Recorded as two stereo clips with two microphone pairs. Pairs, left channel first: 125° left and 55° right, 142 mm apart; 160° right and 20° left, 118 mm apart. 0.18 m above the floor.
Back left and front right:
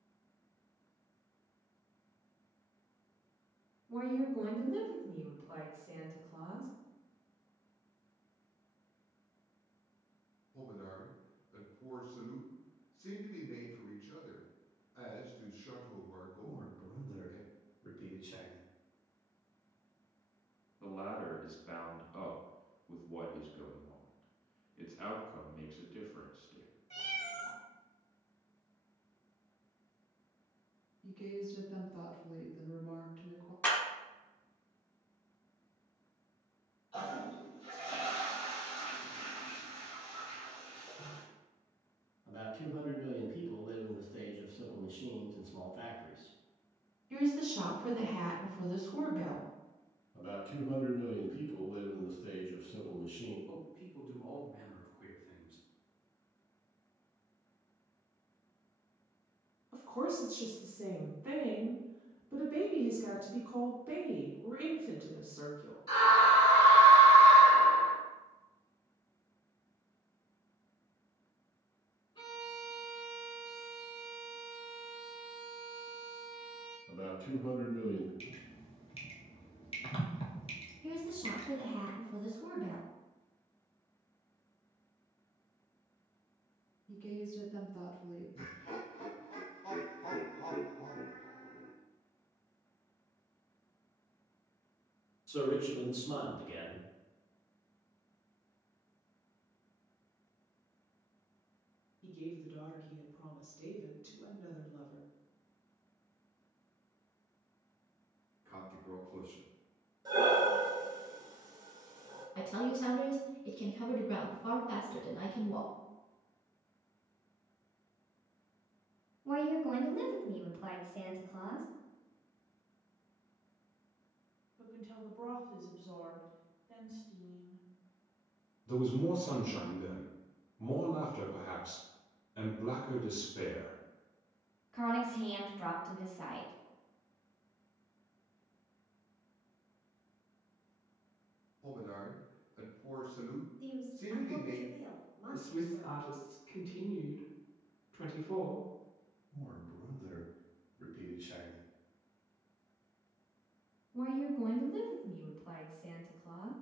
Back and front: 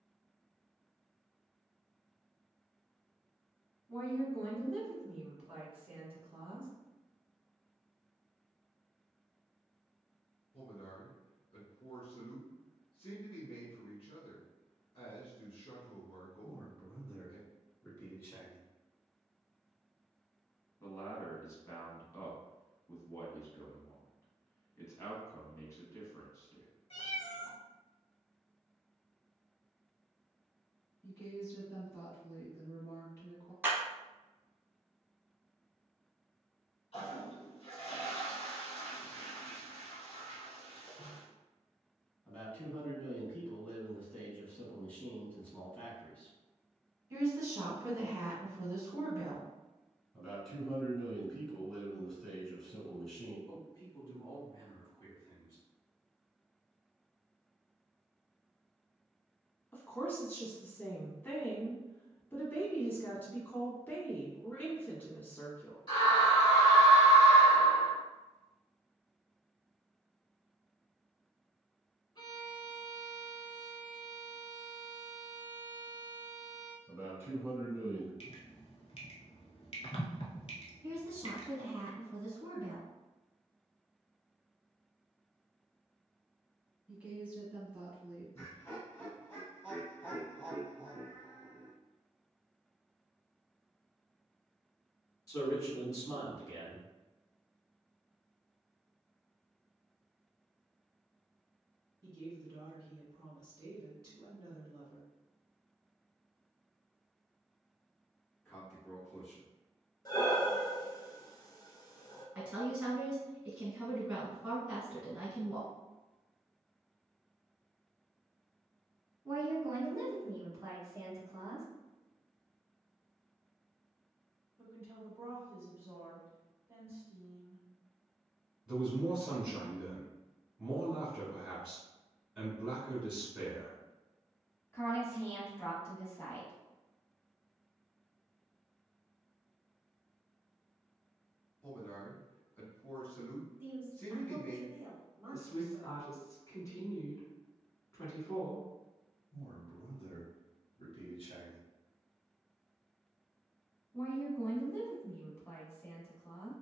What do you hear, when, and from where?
3.9 s a woman speaking: 145° right, 1.5 m; by 6.7 s 25° right, 1.7 m
10.5 s a man speaking: straight behind, 1.8 m
16.4 s a man speaking: 150° left, 1.4 m
20.8 s a man speaking: 160° right, 1.1 m
26.9 s a cat meowing: 165° left, 1.5 m
31.0 s a woman speaking: 155° right, 1.2 m
33.6 s a clap: 70° left, 0.9 m
36.9 s a toilet flushing: 175° left, 1.0 m
42.2 s a man speaking: 140° left, 1.2 m
47.1 s a woman speaking: 20° left, 1.1 m
50.1 s a man speaking: 115° left, 1.6 m
53.5 s a man speaking: 120° right, 1.6 m
59.7 s a woman speaking: 105° right, 1.0 m
65.9 s a scream: 175° left, 1.7 m
72.2 s a violin: 165° left, 0.6 m
76.9 s a man speaking: 90° left, 1.9 m
78.2 s dripping: 170° left, 0.7 m
80.8 s a woman speaking: 25° right, 1.7 m
86.9 s a woman speaking: 85° left, 1.1 m
88.3 s laughter: 140° left, 1.8 m
95.3 s a man speaking: 175° left, 1.6 m
102.0 s a woman speaking: 5° left, 1.2 m
108.5 s a man speaking: 105° right, 1.1 m
110.0 s breathing: 110° right, 0.5 m
112.3 s a woman speaking: 95° left, 2.0 m
119.2 s a woman speaking: 10° left, 1.5 m
124.6 s a woman speaking: 10° left, 1.0 m
128.7 s a man speaking: 105° left, 1.3 m
134.7 s a woman speaking: 155° right, 1.0 m
141.6 s a man speaking: 95° right, 1.2 m
143.6 s a woman speaking: 35° right, 1.2 m
145.3 s a woman speaking: 155° left, 1.4 m
149.3 s a man speaking: 175° left, 1.7 m
153.9 s a woman speaking: 160° right, 1.0 m